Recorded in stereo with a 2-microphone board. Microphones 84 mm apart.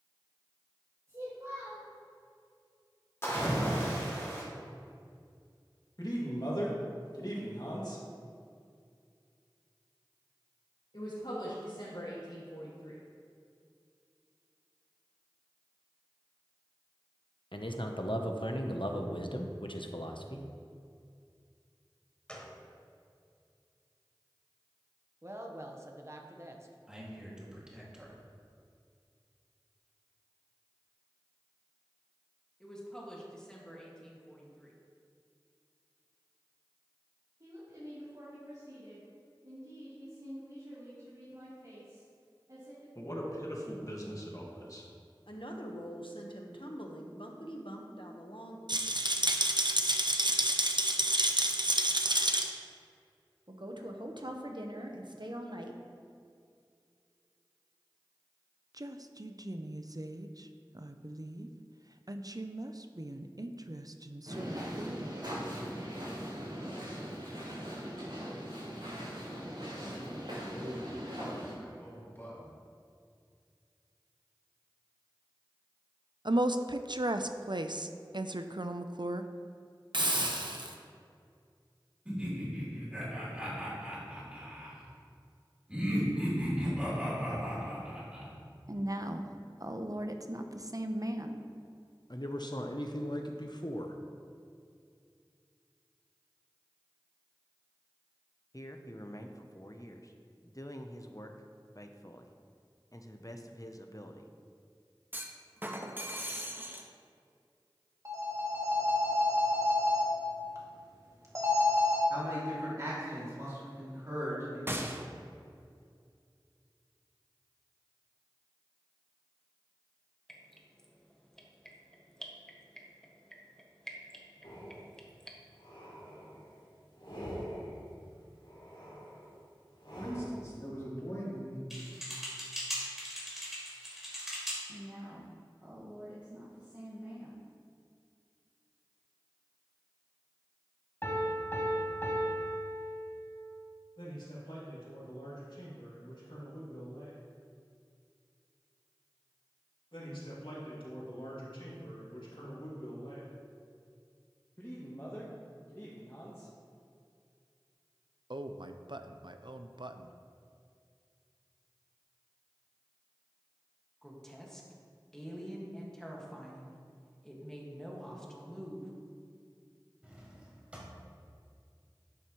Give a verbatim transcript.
Good evening, Mother. Good evening, Hans. It was published December eighteen forty-three. And is not the love of learning the love of wisdom, which is philosophy? Well, well, said the doctor, that's it. I am here to protect her. It was published December eighteen forty-three. He looked at me before he proceeded. Indeed, he seemed leisurely to read my face, as if it... But what a pitiful business it all is. Another roll sent him tumbling bumpity-bump down the long... We'll go to a hotel for dinner and stay all night. Just Eugenia's age, I believe, and she must be an interesting sort of girl. A most picturesque place, answered Colonel McClure. And now, oh Lord, it's not the same man. I never saw anything like it before. Here he remained for four years, doing his work faithfully and to the best of his ability. How many different accidents must have occurred? For instance, there was a boy in... And now, oh Lord, it's not the same man. Then he stepped lightly toward the larger chamber in which Colonel Woodville lay. Then he stepped lightly toward the larger chamber in which Colonel Woodville lay. Good evening, Mother. Good evening, Hans. Oh, my button, my own button. Grotesque, alien, and terrifying, it made no hostile move.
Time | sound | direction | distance
1.1 | a child speaking | 35° right (ahead or behind) | 2.5 m
3.2 | a splash | 30° left (ahead or behind) | 3.5 m
6.0 | a man speaking | 50° left (ahead or behind) | 2 m
10.9 | a woman speaking | 75° left (ahead or behind) | 2.5 m
17.5 | a man speaking | 75° left (ahead or behind) | 0.8 m
22.3 | a gunshot | 10° left (ahead or behind) | 1.3 m
25.2 | a woman speaking | 30° right (ahead or behind) | 1.1 m
26.9 | a man speaking | 10° right (ahead or behind) | 2 m
32.6 | a woman speaking | 5° left (ahead or behind) | 1.9 m
37.4 | a woman speaking | 50° right (ahead or behind) | 3.5 m
43.0 | a man speaking | 45° left (ahead or behind) | 1.7 m
45.3 | a woman speaking | 80° left | 1.1 m
48.7 | a rattle | 60° right (ahead or behind) | 0.7 m
53.5 | a woman speaking | 65° right (ahead or behind) | 1.1 m
58.7 | a woman speaking | 45° right (ahead or behind) | 0.6 m
64.3 | footsteps | 50° right (ahead or behind) | 3.5 m
70.5 | a man speaking | 25° left (ahead or behind) | 3 m
76.2 | a woman speaking | 60° right (ahead or behind) | 0.5 m
79.9 | a hiss | 65° right (ahead or behind) | 1.0 m
82.0 | laughter | 15° right (ahead or behind) | 3.5 m
88.7 | a woman speaking | 45° right (ahead or behind) | 0.7 m
92.1 | a man speaking | 60° left (ahead or behind) | 0.6 m
98.5 | a man speaking | 40° left (ahead or behind) | 0.7 m
105.1 | a clunk | 25° right (ahead or behind) | 0.8 m
108.0 | a phone ringing | 40° right (ahead or behind) | 1.7 m
112.1 | a man speaking | 40° right (ahead or behind) | 2.5 m
114.7 | a gunshot | 25° right (ahead or behind) | 0.7 m
120.3 | dripping | 10° left (ahead or behind) | 1.0 m
124.4 | breathing | 80° left | 3.5 m
130.0 | a man speaking | 35° left (ahead or behind) | 3.5 m
131.7 | typing on a keyboard | centre (ahead or behind) | 3 m
134.7 | a woman speaking | 20° right (ahead or behind) | 1.6 m
141.0 | a piano | 30° left (ahead or behind) | 1.5 m
144.0 | a man speaking | 85° left | 3 m
149.9 | a man speaking | 75° left (ahead or behind) | 2.5 m
154.6 | a man speaking | 30° left (ahead or behind) | 1.2 m
158.3 | a man speaking | 65° right (ahead or behind) | 0.6 m
164.0 | a woman speaking | 5° left (ahead or behind) | 1.8 m
170.0 | a drawer | 15° right (ahead or behind) | 2.0 m